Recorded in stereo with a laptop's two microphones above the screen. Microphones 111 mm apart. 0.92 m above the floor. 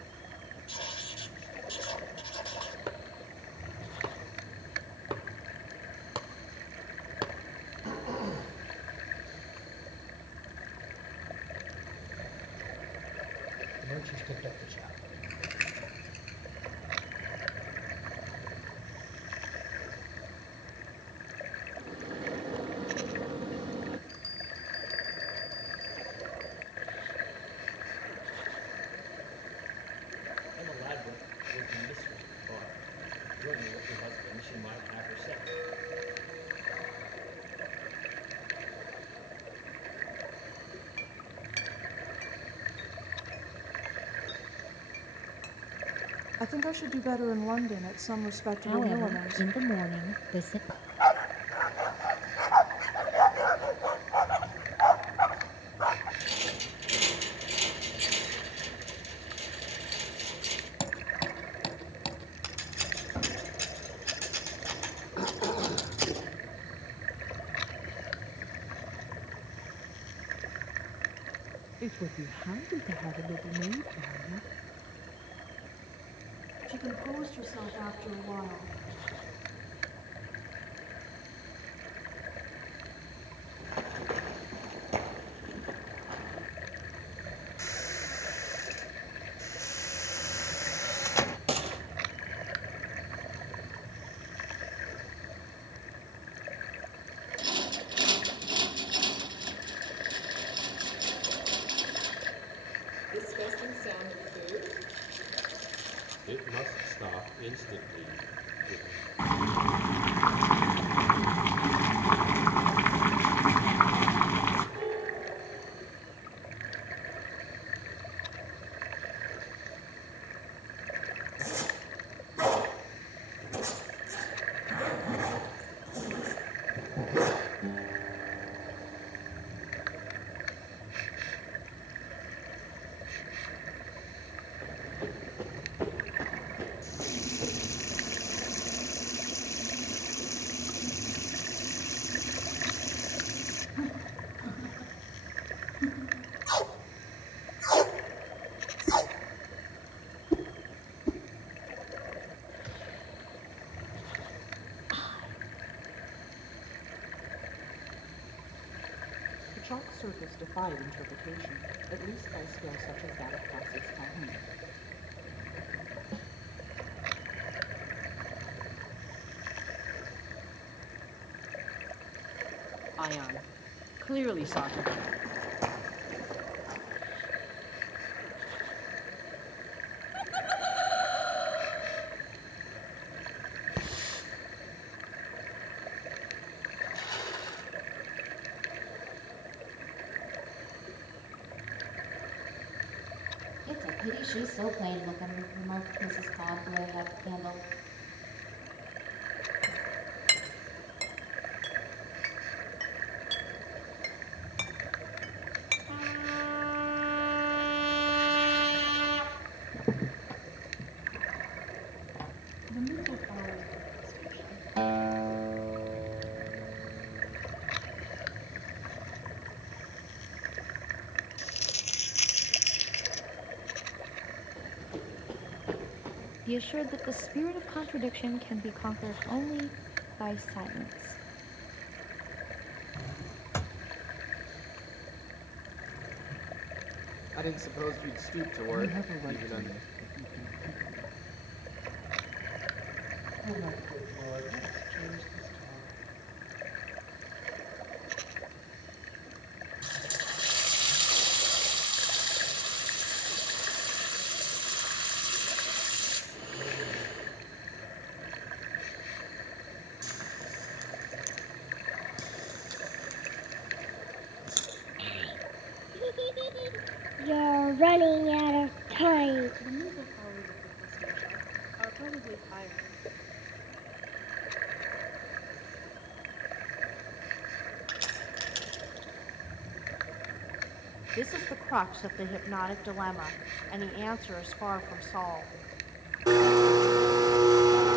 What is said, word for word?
The merchant's picked up the chop. I'm a lad working this bar. You don't know what your husband, she might have herself. I think I should do better in London at some respectable milliners. In the morning, the sick... It would be handy to have a little maid, darling. She composed herself after a while. Disgusting sound of food. It must stop instantly, Whitney. The chalk surface defied interpretation, at least by skill such as that of Cassius Calhoun. Ion. Clearly soccer. It's a pity she's so plain looking, remarked Missus Cobb, blowing out the candle. The mental powers of Vespasia. Be assured that the spirit of contradiction can be conquered only by silence. I didn't suppose you'd stoop to work. You have a right even to under... me if you can keep me. Oh, my good lord, let us change this talk. You're running out of time. The mental powers of the Vespasia are probably higher. This is the crux of the hypnotic dilemma, and the answer is far from solved.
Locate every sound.
0.7 s writing: 50° left (ahead or behind), 1.9 m
2.9 s chopping: 50° right (ahead or behind), 3 m
7.8 s throat clearing: 80° right, 8 m
13.8 s a man speaking: 50° right (ahead or behind), 3 m
15.2 s a rattle: 15° right (ahead or behind), 4.5 m
21.8 s a microwave: 50° right (ahead or behind), 0.7 m
24.1 s a bell: 30° right (ahead or behind), 4 m
30.6 s a man speaking: 75° right (ahead or behind), 4.5 m
35.5 s a chime: 65° right (ahead or behind), 8 m
41.0 s a clink: 75° right (ahead or behind), 3 m
46.4 s a woman speaking: 30° right (ahead or behind), 1.2 m
48.6 s a woman speaking: 55° left (ahead or behind), 0.7 m
50.7 s a dog barking: 35° left (ahead or behind), 1.2 m
56.2 s a rattle: 70° right (ahead or behind), 1.8 m
60.8 s hammering: 50° left (ahead or behind), 3 m
62.4 s scissors: 25° right (ahead or behind), 5 m
65.2 s throat clearing: 50° left (ahead or behind), 1.9 m
71.8 s a woman speaking: 10° right (ahead or behind), 0.6 m
76.7 s a woman speaking: 10° right (ahead or behind), 7.5 m
83.6 s running footsteps: 65° right (ahead or behind), 3.5 m; by 86.5 s 45° right (ahead or behind), 4 m
87.6 s a squeak: 25° left (ahead or behind), 0.6 m
91.5 s a gunshot: 65° right (ahead or behind), 2 m
97.4 s a rattle: 45° right (ahead or behind), 0.9 m
103.1 s crumpling: 85° right, 3.5 m
106.3 s a man speaking: 65° right (ahead or behind), 3.5 m
109.2 s boiling: 20° left (ahead or behind), 2.5 m
114.8 s a piano: 45° right (ahead or behind), 1.3 m
121.4 s a zipper: 25° right (ahead or behind), 10 m
127.6 s a guitar: 65° right (ahead or behind), 5 m
134.6 s running footsteps: 20° right (ahead or behind), 6 m; by 137.8 s 30° right (ahead or behind), 8.5 m
136.8 s a running tap: 25° left (ahead or behind), 0.5 m
143.8 s laughter: 35° left (ahead or behind), 7 m
146.5 s tape being pulled: 40° left (ahead or behind), 1.6 m
148.9 s a whoosh: 35° left (ahead or behind), 2.5 m
152.6 s a gunshot: 10° right (ahead or behind), 4 m
154.9 s whispering: 65° right (ahead or behind), 0.8 m
159.6 s a woman speaking: 45° left (ahead or behind), 1.4 m
166.1 s a snare drum: 50° right (ahead or behind), 1.2 m
173.0 s a man speaking: 5° right (ahead or behind), 1.4 m
174.4 s running footsteps: 5° right (ahead or behind), 1.9 m; by 177.0 s 35° right (ahead or behind), 3.5 m
180.1 s laughter: 15° left (ahead or behind), 0.6 m
183.8 s a hiss: 50° right (ahead or behind), 3 m
186.8 s crushing: 35° left (ahead or behind), 5 m
193.7 s a woman speaking: 45° right (ahead or behind), 7.5 m
199.6 s a clink: 85° right, 2 m
205.9 s a trumpet: 65° right (ahead or behind), 5.5 m
209.7 s a crack: 20° left (ahead or behind), 0.5 m
212.7 s a woman speaking: 30° right (ahead or behind), 8 m
214.8 s a guitar: 50° right (ahead or behind), 0.5 m
221.4 s crumpling: 75° left (ahead or behind), 0.5 m
224.6 s running footsteps: 5° right (ahead or behind), 9 m; by 226.4 s 25° right (ahead or behind), 8 m
226.5 s a woman speaking: 15° left (ahead or behind), 1.5 m
232.9 s a drawer: 25° left (ahead or behind), 1.2 m
237.3 s a man speaking: 25° left (ahead or behind), 1.5 m
238.7 s a man speaking: 30° right (ahead or behind), 1.3 m
243.4 s a woman speaking: 70° right (ahead or behind), 5.5 m
249.8 s a running tap: 50° right (ahead or behind), 3.5 m
256.3 s snoring: 50° right (ahead or behind), 8 m
260.0 s frying: 35° right (ahead or behind), 5 m
265.0 s a child speaking: 65° right (ahead or behind), 0.7 m
269.6 s a woman speaking: 20° right (ahead or behind), 1.8 m
273.1 s a pop: 15° left (ahead or behind), 3 m
277.9 s a crack: 55° right (ahead or behind), 8 m
281.2 s a woman speaking: 10° left (ahead or behind), 1.1 m
286.3 s a blender: 35° right (ahead or behind), 0.6 m